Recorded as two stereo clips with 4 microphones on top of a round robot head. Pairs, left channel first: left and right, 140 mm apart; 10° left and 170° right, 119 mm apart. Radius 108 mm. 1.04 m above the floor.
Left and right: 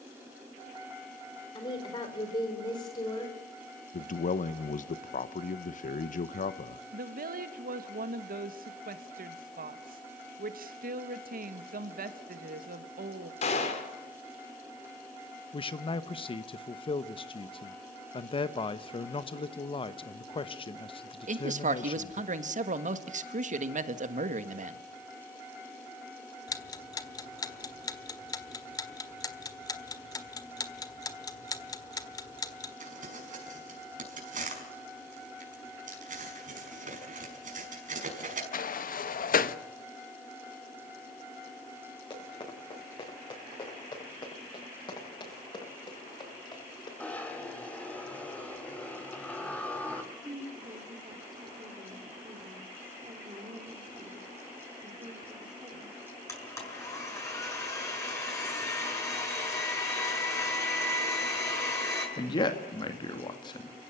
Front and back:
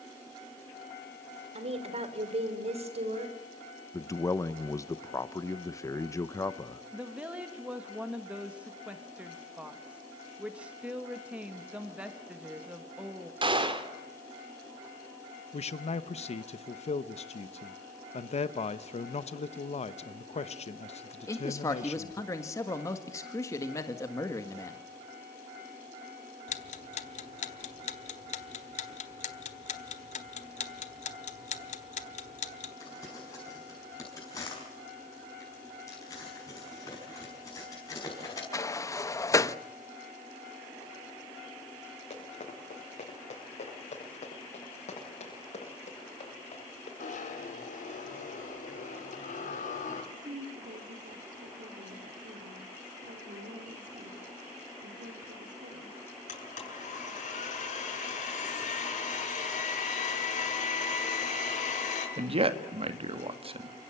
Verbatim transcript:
I mean, about your being Miss Stewart? The dwelling was the property of the fairy Jocapa. The village was one of those sequestered spots which still retained some vestiges of old. We shall now proceed to fulfil this duty, and thereby throw not a little light on the question as to the determination... In his heart he was pondering several most excruciating methods of murdering the man. And yet, my dear Watson,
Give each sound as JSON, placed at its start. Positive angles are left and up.
{"t": 1.6, "sound": "a woman speaking", "azimuth_deg": 155, "distance_m": 3.0}
{"t": 3.9, "sound": "a man speaking", "azimuth_deg": 70, "distance_m": 0.9}
{"t": 6.9, "sound": "a woman speaking", "azimuth_deg": -90, "distance_m": 1.5}
{"t": 13.4, "sound": "a gunshot", "azimuth_deg": 140, "distance_m": 2.5}
{"t": 15.5, "sound": "a man speaking", "azimuth_deg": 40, "distance_m": 1.0}
{"t": 21.3, "sound": "a man speaking", "azimuth_deg": -60, "distance_m": 1.6}
{"t": 26.5, "sound": "ticking", "azimuth_deg": 25, "distance_m": 1.5}
{"t": 32.8, "sound": "crumpling", "azimuth_deg": -60, "distance_m": 6.0}
{"t": 38.5, "sound": "a sliding door", "azimuth_deg": 70, "distance_m": 1.1}
{"t": 42.1, "sound": "running footsteps", "azimuth_deg": 35, "distance_m": 8.5}
{"t": 47.0, "sound": "a zipper", "azimuth_deg": 10, "distance_m": 3.5}
{"t": 50.1, "sound": "a woman speaking", "azimuth_deg": -155, "distance_m": 2.5}
{"t": 56.3, "sound": "a blender", "azimuth_deg": 20, "distance_m": 7.0}
{"t": 62.2, "sound": "a man speaking", "azimuth_deg": 150, "distance_m": 2.0}